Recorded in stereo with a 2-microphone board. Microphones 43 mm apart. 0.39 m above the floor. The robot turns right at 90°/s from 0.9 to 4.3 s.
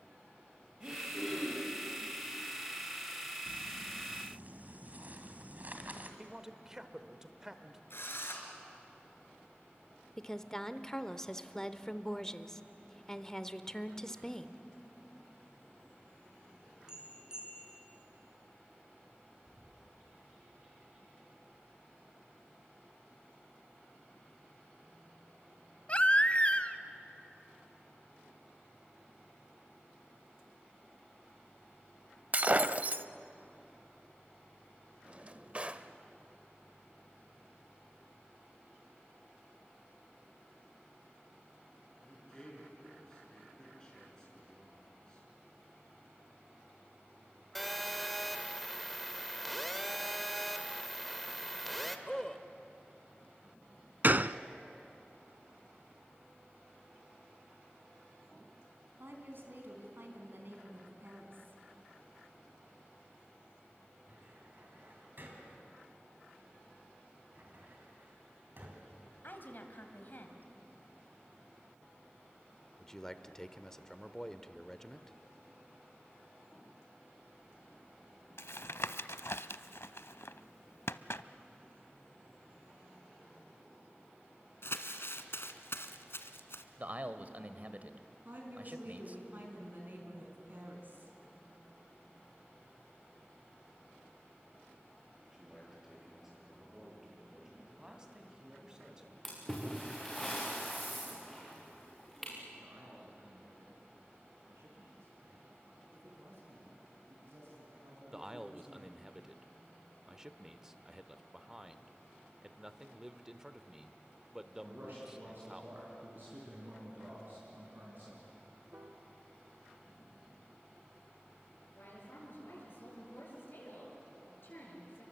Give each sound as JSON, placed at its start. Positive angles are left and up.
{"t": 0.8, "sound": "throat clearing", "azimuth_deg": -25, "distance_m": 7.5}
{"t": 3.5, "sound": "crumpling", "azimuth_deg": -115, "distance_m": 1.9}
{"t": 6.2, "sound": "a man speaking", "side_deg": -15, "distance_m": 1.2}
{"t": 7.9, "sound": "a drill", "side_deg": 65, "distance_m": 3.0}
{"t": 10.2, "sound": "a woman speaking", "side_deg": 15, "distance_m": 0.9}
{"t": 16.9, "sound": "a bell", "side_deg": -15, "distance_m": 3.5}
{"t": 19.4, "sound": "a bird", "side_deg": -65, "distance_m": 6.0}
{"t": 25.9, "sound": "a baby crying", "side_deg": 35, "distance_m": 0.9}
{"t": 32.3, "sound": "breaking glass", "side_deg": -40, "distance_m": 0.6}
{"t": 35.0, "sound": "a drawer", "side_deg": -35, "distance_m": 0.8}
{"t": 42.0, "sound": "a man speaking", "side_deg": 20, "distance_m": 6.5}
{"t": 47.5, "sound": "a phone buzzing", "side_deg": 5, "distance_m": 1.5}
{"t": 52.1, "sound": "a man speaking", "side_deg": 10, "distance_m": 1.3}
{"t": 54.0, "sound": "a gunshot", "side_deg": -45, "distance_m": 0.5}
{"t": 59.0, "sound": "a woman speaking", "side_deg": -55, "distance_m": 3.5}
{"t": 64.1, "sound": "a cupboard door", "side_deg": -55, "distance_m": 3.5}
{"t": 69.2, "sound": "a woman speaking", "side_deg": 50, "distance_m": 3.0}
{"t": 72.8, "sound": "a man speaking", "side_deg": 10, "distance_m": 1.0}
{"t": 78.4, "sound": "tapping", "side_deg": 80, "distance_m": 0.6}
{"t": 84.6, "sound": "crumpling", "side_deg": 70, "distance_m": 1.4}
{"t": 86.8, "sound": "a man speaking", "side_deg": -40, "distance_m": 1.3}
{"t": 88.2, "sound": "a woman speaking", "side_deg": -45, "distance_m": 5.0}
{"t": 95.2, "sound": "a man speaking", "side_deg": -5, "distance_m": 9.5}
{"t": 97.7, "sound": "a man speaking", "side_deg": -20, "distance_m": 3.0}
{"t": 99.2, "sound": "a splash", "side_deg": 5, "distance_m": 6.0}
{"t": 102.6, "sound": "a man speaking", "side_deg": -75, "distance_m": 4.0}
{"t": 105.9, "sound": "a man speaking", "side_deg": -70, "distance_m": 4.0}
{"t": 108.1, "sound": "a man speaking", "side_deg": -10, "distance_m": 0.8}
{"t": 114.6, "sound": "a man speaking", "side_deg": -55, "distance_m": 4.5}
{"t": 118.7, "sound": "a piano", "side_deg": -45, "distance_m": 3.0}
{"t": 121.8, "sound": "a woman speaking", "side_deg": 55, "distance_m": 8.0}